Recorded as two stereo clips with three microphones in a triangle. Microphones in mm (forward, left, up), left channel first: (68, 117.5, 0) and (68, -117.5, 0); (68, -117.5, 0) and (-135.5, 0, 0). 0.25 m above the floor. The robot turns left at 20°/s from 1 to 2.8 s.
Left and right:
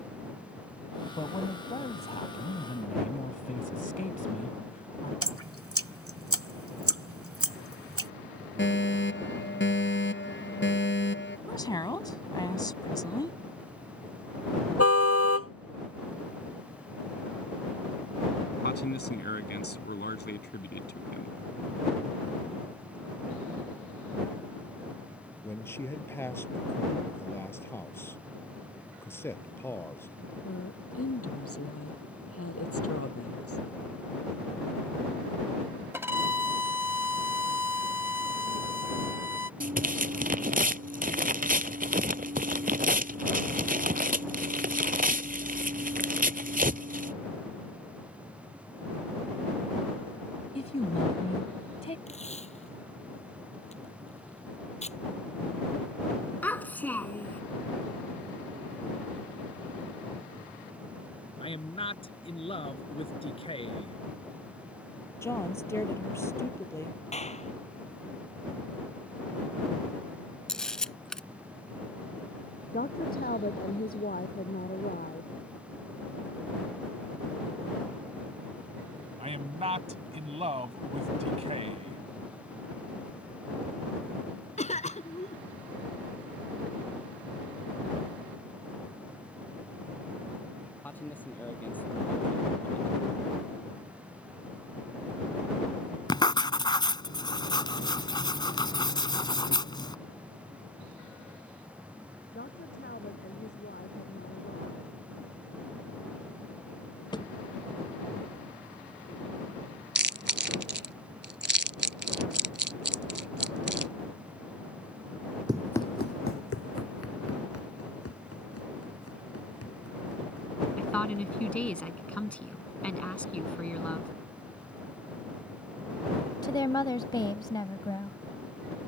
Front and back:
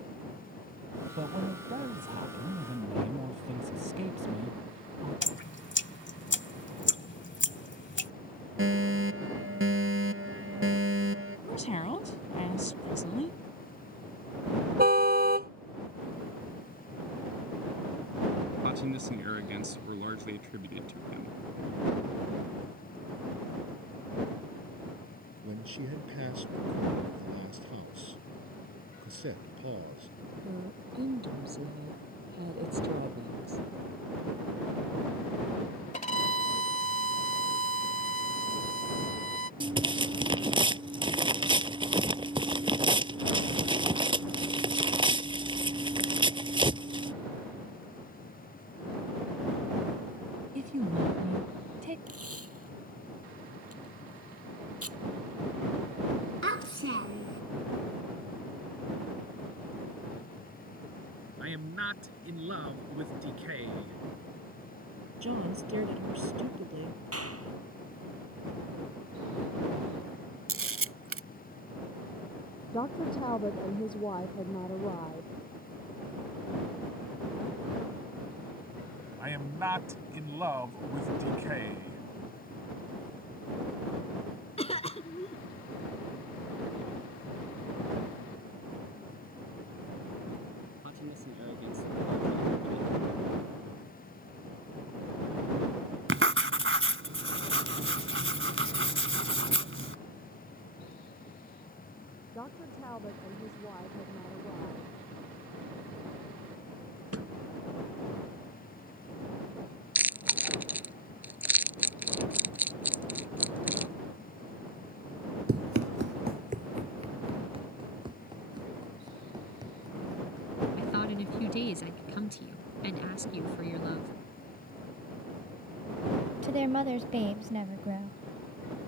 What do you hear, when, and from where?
1.2 s a man speaking: 145° left; by 5.1 s 115° left
5.2 s dripping: 70° right
8.6 s a fire alarm: 125° left
11.5 s a woman speaking: 20° left
14.8 s a car horn: 100° left
18.6 s a man speaking: 120° left
25.4 s a man speaking: 170° left
30.4 s a woman speaking: 105° left
35.9 s a violin: 20° right
39.6 s tearing paper: 140° right
50.5 s a woman speaking: 130° left
52.1 s tape being pulled: 150° left
56.4 s a child speaking: 170° left
61.4 s a man speaking: 155° left
65.2 s a woman speaking: 170° left
67.1 s a clap: 150° left
70.5 s a camera shutter: 175° left
72.7 s a woman speaking: 40° left
79.2 s a man speaking: 135° right
84.6 s a cough: 30° left
90.8 s a man speaking: 175° left
96.1 s writing: 160° left
102.3 s a woman speaking: 50° left
107.1 s a thud: 160° left
110.0 s chewing: 125° right
115.5 s running footsteps: 160° right; by 121.8 s 75° left
120.8 s a woman speaking: 5° left
126.4 s a woman speaking: 140° left